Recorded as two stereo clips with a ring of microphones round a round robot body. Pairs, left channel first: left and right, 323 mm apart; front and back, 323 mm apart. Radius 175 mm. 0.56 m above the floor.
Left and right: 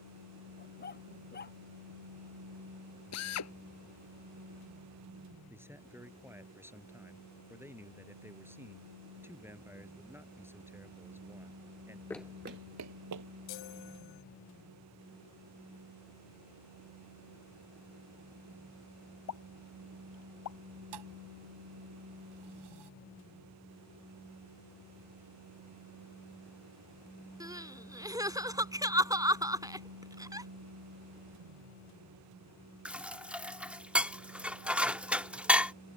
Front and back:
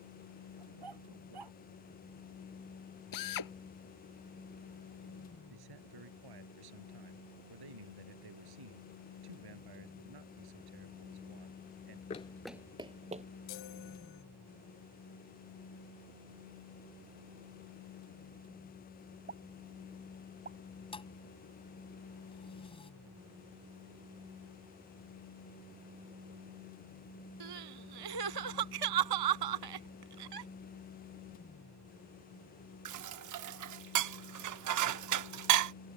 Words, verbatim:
They sat very quiet for some time, for they knew that if they were seen, the two vampires would not be so terrible as one, and oh, God!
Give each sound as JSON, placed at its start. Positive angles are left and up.
{"t": 0.6, "sound": "a dog barking", "azimuth_deg": 150}
{"t": 3.1, "sound": "a drill", "azimuth_deg": 40}
{"t": 5.5, "sound": "a man speaking", "azimuth_deg": -175}
{"t": 12.1, "sound": "running footsteps", "azimuth_deg": 20}
{"t": 13.5, "sound": "a chime", "azimuth_deg": 45}
{"t": 19.3, "sound": "a pop", "azimuth_deg": 115}
{"t": 20.9, "sound": "a thud", "azimuth_deg": -75}
{"t": 27.4, "sound": "crying", "azimuth_deg": -170}
{"t": 32.9, "sound": "dishes clattering", "azimuth_deg": -175}